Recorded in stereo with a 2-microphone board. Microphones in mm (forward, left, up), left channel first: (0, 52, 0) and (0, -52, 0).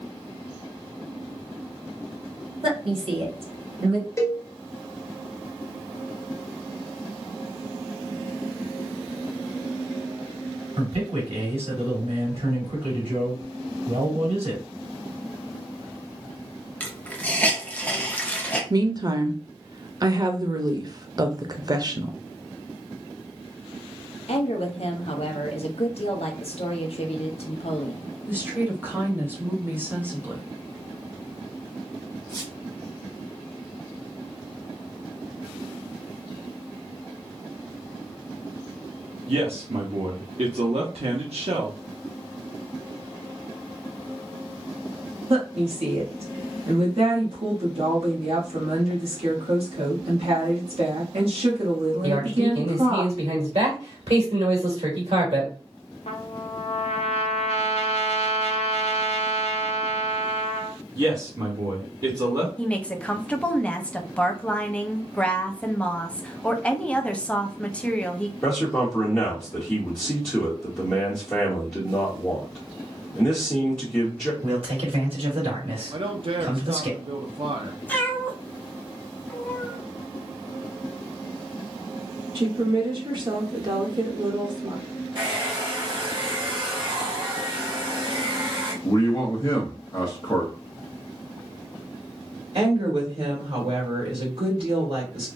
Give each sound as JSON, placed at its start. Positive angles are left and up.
{"t": 2.6, "sound": "a woman speaking", "side_deg": -60, "distance_m": 1.7}
{"t": 4.2, "sound": "a cowbell", "side_deg": 30, "distance_m": 0.6}
{"t": 10.8, "sound": "a man speaking", "side_deg": -75, "distance_m": 2.0}
{"t": 16.8, "sound": "a hiss", "side_deg": 15, "distance_m": 0.7}
{"t": 18.7, "sound": "a woman speaking", "side_deg": -40, "distance_m": 0.6}
{"t": 24.3, "sound": "a woman speaking", "side_deg": 75, "distance_m": 0.9}
{"t": 28.3, "sound": "a woman speaking", "side_deg": -20, "distance_m": 1.1}
{"t": 32.3, "sound": "a squeak", "side_deg": 25, "distance_m": 1.8}
{"t": 39.3, "sound": "a man speaking", "side_deg": -75, "distance_m": 0.8}
{"t": 45.3, "sound": "a woman speaking", "side_deg": -65, "distance_m": 1.1}
{"t": 52.0, "sound": "a man speaking", "side_deg": -80, "distance_m": 1.9}
{"t": 56.1, "sound": "a trumpet", "side_deg": 85, "distance_m": 0.5}
{"t": 61.0, "sound": "a man speaking", "side_deg": -40, "distance_m": 1.1}
{"t": 62.6, "sound": "a woman speaking", "side_deg": 10, "distance_m": 0.6}
{"t": 68.4, "sound": "a man speaking", "side_deg": 20, "distance_m": 1.1}
{"t": 74.4, "sound": "a man speaking", "side_deg": -75, "distance_m": 2.0}
{"t": 75.9, "sound": "a man speaking", "side_deg": -55, "distance_m": 0.5}
{"t": 77.9, "sound": "a cat meowing", "side_deg": 15, "distance_m": 0.9}
{"t": 82.3, "sound": "a woman speaking", "side_deg": -45, "distance_m": 1.1}
{"t": 85.2, "sound": "a hair dryer", "side_deg": -55, "distance_m": 2.0}
{"t": 88.8, "sound": "a man speaking", "side_deg": 35, "distance_m": 0.8}
{"t": 92.5, "sound": "a woman speaking", "side_deg": -75, "distance_m": 1.8}